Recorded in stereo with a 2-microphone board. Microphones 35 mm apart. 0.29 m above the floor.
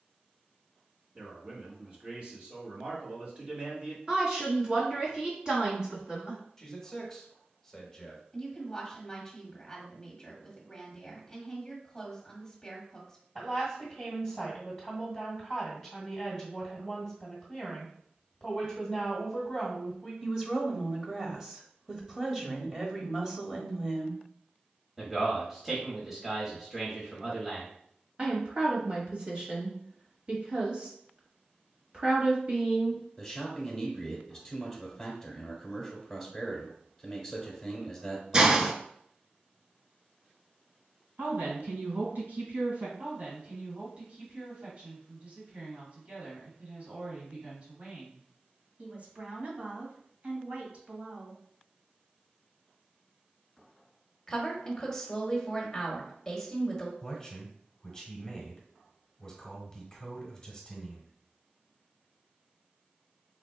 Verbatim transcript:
There are women whose grace is so remarkable as to demand the... I shouldn't wonder if he dines with them. She's at six, said Jeff. And you can wash in my chamber, added the Major with a grand air, and hang your clothes on the spare hooks. At last they came in sight of a tumble-down cottage on the edge of what had once been a clearing, but which was now overgrown with weeds. He was rolling on the grass, with pleasure in every muscle and limb. The gods, taking the disguise of strangers from other lands. I am proud of my position, because proud of being... The shopping inebriate is too much of a factor in our commercial prosperity to make such a thing as that... How then can you hope to keep your affec- How then can you hope to keep your affection from disappearing altogether if it has already begun to wane? He was brown above and white below. Cover and cook slowly for an hour, basting with the collection, which he made, was called the Code of Justinian.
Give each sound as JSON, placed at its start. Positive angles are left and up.
{"t": 1.1, "sound": "a man speaking", "side_deg": -35, "distance_m": 1.4}
{"t": 4.1, "sound": "a woman speaking", "side_deg": -25, "distance_m": 1.2}
{"t": 6.6, "sound": "a man speaking", "side_deg": 15, "distance_m": 1.0}
{"t": 8.3, "sound": "a woman speaking", "side_deg": 20, "distance_m": 1.3}
{"t": 13.3, "sound": "a woman speaking", "side_deg": 10, "distance_m": 1.5}
{"t": 20.2, "sound": "a woman speaking", "side_deg": -15, "distance_m": 1.0}
{"t": 25.0, "sound": "a man speaking", "side_deg": -10, "distance_m": 1.1}
{"t": 28.2, "sound": "a woman speaking", "side_deg": -35, "distance_m": 1.2}
{"t": 33.2, "sound": "a man speaking", "side_deg": 10, "distance_m": 0.9}
{"t": 38.3, "sound": "a hiss", "side_deg": -25, "distance_m": 0.6}
{"t": 41.2, "sound": "a woman speaking", "side_deg": -60, "distance_m": 1.9}
{"t": 43.0, "sound": "a woman speaking", "side_deg": -40, "distance_m": 1.9}
{"t": 48.8, "sound": "a woman speaking", "side_deg": -45, "distance_m": 1.6}
{"t": 54.3, "sound": "a woman speaking", "side_deg": 15, "distance_m": 0.9}
{"t": 57.0, "sound": "a man speaking", "side_deg": 20, "distance_m": 1.2}